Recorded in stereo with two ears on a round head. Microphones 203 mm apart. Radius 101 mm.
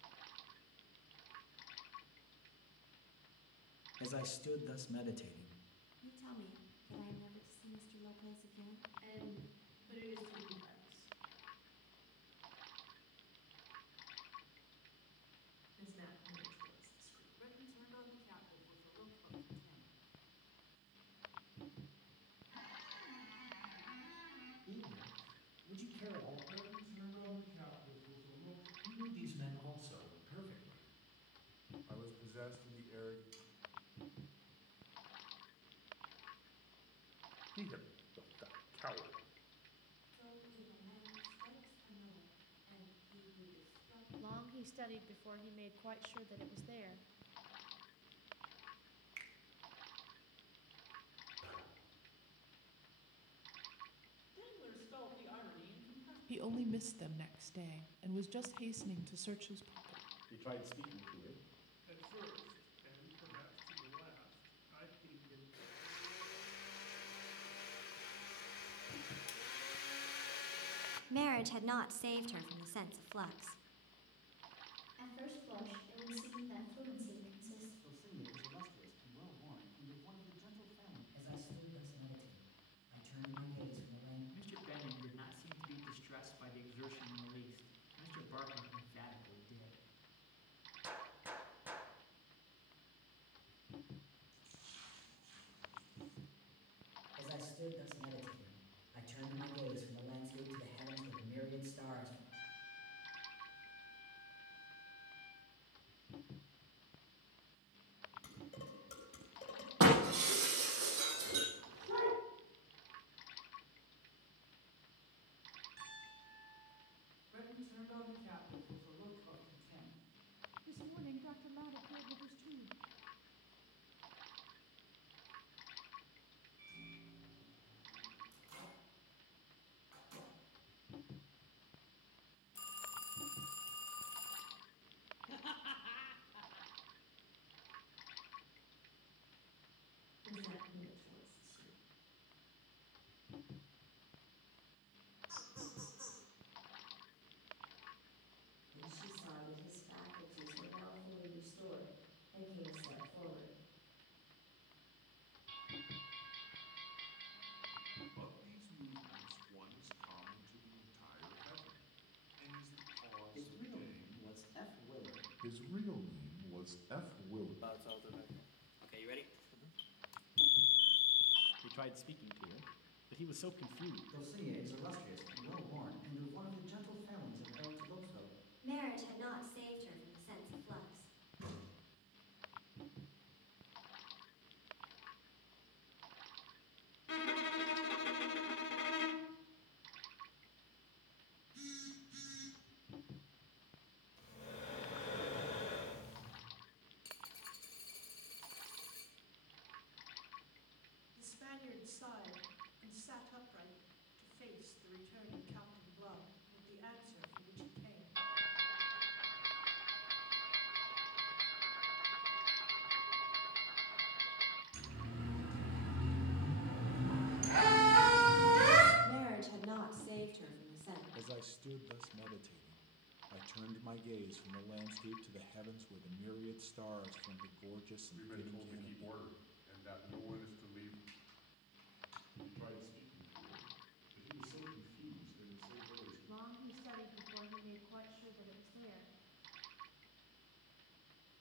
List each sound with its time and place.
4.0 s a man speaking: 65° left (ahead or behind), 1.5 m
6.0 s a woman speaking: 85° left, 2 m
9.0 s a woman speaking: 45° right (ahead or behind), 4.5 m
15.8 s a woman speaking: 60° right (ahead or behind), 8 m
17.4 s a man speaking: 75° left (ahead or behind), 4.5 m
22.5 s a squeak: 70° right (ahead or behind), 8 m
24.7 s a man speaking: 45° right (ahead or behind), 4 m
26.5 s a man speaking: 80° right, 6.5 m
28.8 s a man speaking: 35° right (ahead or behind), 5.5 m
31.9 s a man speaking: 10° right (ahead or behind), 2.5 m
33.3 s sawing: 50° right (ahead or behind), 3.5 m
37.6 s a man speaking: 5° right (ahead or behind), 1.7 m
40.1 s a woman speaking: 80° right, 7.5 m
44.2 s a woman speaking: 35° right (ahead or behind), 0.9 m
49.2 s a finger snap: 90° right, 1.5 m
51.4 s knocking: 60° right (ahead or behind), 3 m
54.4 s a woman speaking: 20° left (ahead or behind), 6 m
56.3 s a woman speaking: 30° right (ahead or behind), 0.8 m
60.3 s a man speaking: 15° left (ahead or behind), 2.5 m
61.9 s a man speaking: 75° right (ahead or behind), 2.5 m
65.5 s a blender: 45° left (ahead or behind), 1.3 m
71.1 s a woman speaking: 70° right (ahead or behind), 0.7 m
75.0 s a woman speaking: 35° right (ahead or behind), 6 m
77.8 s a man speaking: 15° right (ahead or behind), 3.5 m
81.1 s a man speaking: 65° right (ahead or behind), 9 m
84.3 s a man speaking: 60° left (ahead or behind), 3.5 m
90.8 s a gunshot: 10° right (ahead or behind), 1.0 m
94.3 s a splash: 65° right (ahead or behind), 8 m
97.2 s a man speaking: 45° right (ahead or behind), 7 m
102.3 s a trumpet: 35° left (ahead or behind), 4.5 m
108.2 s dishes clattering: 30° left (ahead or behind), 5 m
109.8 s breaking glass: 70° right (ahead or behind), 6 m
115.8 s a piano: 65° right (ahead or behind), 7.5 m
117.3 s a man speaking: 60° right (ahead or behind), 8 m
120.7 s a woman speaking: 75° right (ahead or behind), 0.9 m
126.6 s a microwave: 15° right (ahead or behind), 4.5 m
128.3 s a microwave: 75° right (ahead or behind), 8.5 m
132.6 s a phone ringing: 10° left (ahead or behind), 1.2 m
135.3 s laughter: 30° left (ahead or behind), 2 m
140.2 s a woman speaking: 80° right, 4.5 m
145.3 s laughter: 10° right (ahead or behind), 6 m
148.7 s a woman speaking: 85° right, 8 m
155.5 s a bell: 60° right (ahead or behind), 6.5 m
158.2 s a man speaking: 80° right, 3 m
163.3 s a man speaking: 25° left (ahead or behind), 3.5 m
165.4 s a man speaking: 20° right (ahead or behind), 1.8 m
167.6 s an alarm: 40° left (ahead or behind), 0.6 m
171.6 s a man speaking: 75° left (ahead or behind), 0.9 m
174.1 s a man speaking: 55° right (ahead or behind), 6 m
178.6 s a woman speaking: 55° right (ahead or behind), 5.5 m
181.4 s a crack: 75° right (ahead or behind), 7 m
187.1 s a violin: 55° left (ahead or behind), 1.5 m
191.5 s a phone buzzing: 65° right (ahead or behind), 7 m
194.2 s breathing: 30° left (ahead or behind), 2.5 m
197.1 s a dropped coin: 20° left (ahead or behind), 2.0 m
201.2 s a woman speaking: 65° right (ahead or behind), 3.5 m
208.2 s a bell: 15° right (ahead or behind), 0.6 m
214.7 s a siren: 70° right (ahead or behind), 9.5 m
219.0 s a woman speaking: 20° right (ahead or behind), 4.5 m
221.2 s a man speaking: 25° right (ahead or behind), 1.0 m
228.1 s a man speaking: 10° left (ahead or behind), 3.5 m
231.1 s typing on a keyboard: 65° right (ahead or behind), 8 m
232.4 s a man speaking: 80° right, 6 m
236.3 s a woman speaking: 80° right, 2.0 m